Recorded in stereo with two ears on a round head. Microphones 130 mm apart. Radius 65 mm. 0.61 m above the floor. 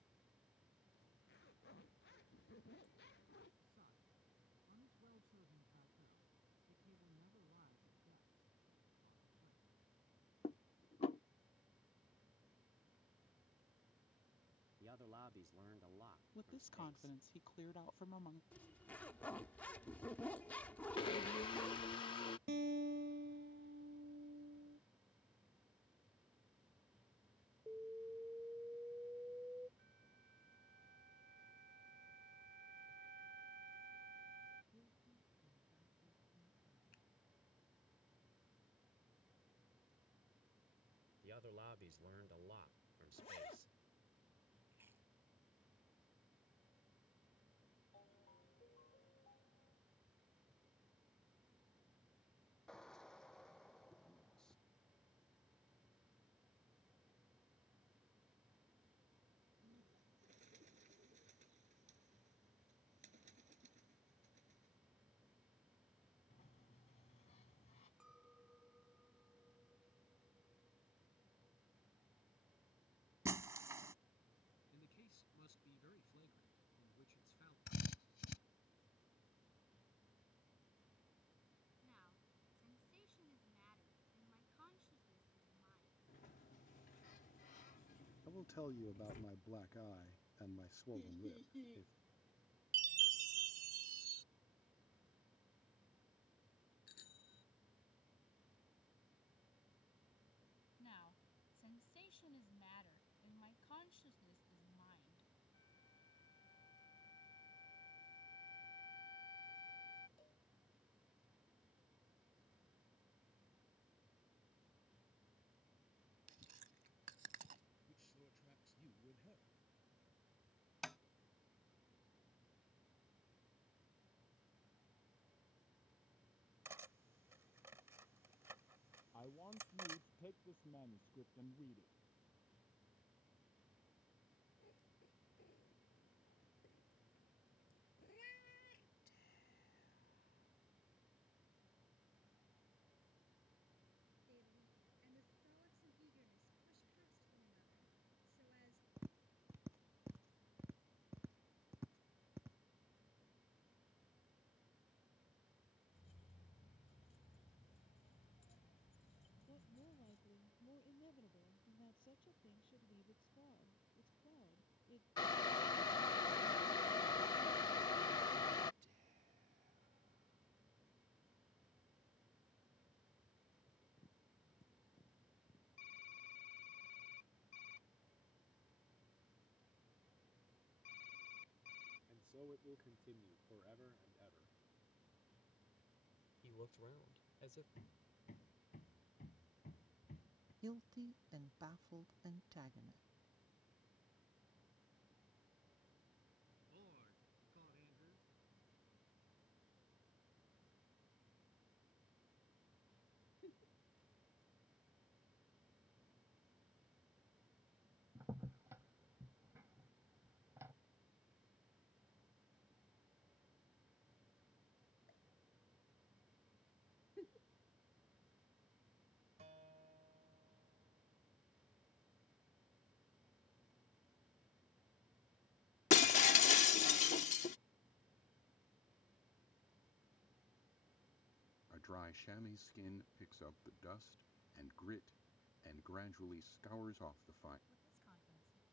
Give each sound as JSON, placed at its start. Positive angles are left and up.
{"t": 0.9, "sound": "a zipper", "side_deg": 80}
{"t": 3.6, "sound": "a man speaking", "side_deg": -60}
{"t": 10.4, "sound": "dishes clattering", "side_deg": 40}
{"t": 14.8, "sound": "a man speaking", "side_deg": -20}
{"t": 16.4, "sound": "a woman speaking", "side_deg": 35}
{"t": 18.5, "sound": "a zipper", "side_deg": 10}
{"t": 21.0, "sound": "a blender", "side_deg": 35}
{"t": 22.5, "sound": "a guitar", "side_deg": -80}
{"t": 27.7, "sound": "an alarm", "side_deg": -10}
{"t": 29.8, "sound": "a flute", "side_deg": -70}
{"t": 34.7, "sound": "a woman speaking", "side_deg": 0}
{"t": 36.9, "sound": "a finger snap", "side_deg": 70}
{"t": 41.2, "sound": "a man speaking", "side_deg": -70}
{"t": 43.1, "sound": "a zipper", "side_deg": 40}
{"t": 44.7, "sound": "chewing", "side_deg": -15}
{"t": 47.9, "sound": "a ringtone", "side_deg": 50}
{"t": 52.7, "sound": "a drill", "side_deg": 5}
{"t": 59.6, "sound": "a bird", "side_deg": -50}
{"t": 66.3, "sound": "a sliding door", "side_deg": 45}
{"t": 68.0, "sound": "a clink", "side_deg": -5}
{"t": 73.2, "sound": "breaking glass", "side_deg": -20}
{"t": 74.7, "sound": "a man speaking", "side_deg": 80}
{"t": 77.7, "sound": "a drill", "side_deg": 75}
{"t": 81.8, "sound": "a woman speaking", "side_deg": -5}
{"t": 86.1, "sound": "a sliding door", "side_deg": 55}
{"t": 88.3, "sound": "a man speaking", "side_deg": 20}
{"t": 90.9, "sound": "laughter", "side_deg": 0}
{"t": 92.7, "sound": "a chime", "side_deg": -60}
{"t": 96.9, "sound": "a bicycle bell", "side_deg": 75}
{"t": 100.8, "sound": "a woman speaking", "side_deg": 40}
{"t": 105.5, "sound": "a flute", "side_deg": 25}
{"t": 110.2, "sound": "a cowbell", "side_deg": 30}
{"t": 116.3, "sound": "chewing", "side_deg": -55}
{"t": 117.9, "sound": "a man speaking", "side_deg": 0}
{"t": 120.8, "sound": "tapping", "side_deg": 0}
{"t": 126.7, "sound": "cutlery clinking", "side_deg": -20}
{"t": 129.1, "sound": "a man speaking", "side_deg": 15}
{"t": 134.6, "sound": "a cat meowing", "side_deg": 70}
{"t": 139.1, "sound": "whispering", "side_deg": 75}
{"t": 144.3, "sound": "a woman speaking", "side_deg": -80}
{"t": 149.0, "sound": "tapping", "side_deg": -15}
{"t": 155.9, "sound": "keys jangling", "side_deg": 50}
{"t": 159.5, "sound": "a woman speaking", "side_deg": 35}
{"t": 165.2, "sound": "boiling", "side_deg": 30}
{"t": 168.8, "sound": "whispering", "side_deg": -50}
{"t": 174.0, "sound": "tapping", "side_deg": 40}
{"t": 175.8, "sound": "typing on a keyboard", "side_deg": 50}
{"t": 182.1, "sound": "a man speaking", "side_deg": -10}
{"t": 186.4, "sound": "a man speaking", "side_deg": 45}
{"t": 187.8, "sound": "hammering", "side_deg": 55}
{"t": 190.6, "sound": "a woman speaking", "side_deg": -25}
{"t": 196.7, "sound": "a man speaking", "side_deg": -65}
{"t": 203.4, "sound": "a giggle", "side_deg": 80}
{"t": 208.2, "sound": "a crack", "side_deg": -15}
{"t": 215.1, "sound": "a pop", "side_deg": 70}
{"t": 217.2, "sound": "a giggle", "side_deg": 5}
{"t": 219.4, "sound": "a guitar", "side_deg": -45}
{"t": 225.9, "sound": "breaking glass", "side_deg": 55}
{"t": 231.7, "sound": "a man speaking", "side_deg": 25}
{"t": 237.7, "sound": "a woman speaking", "side_deg": 5}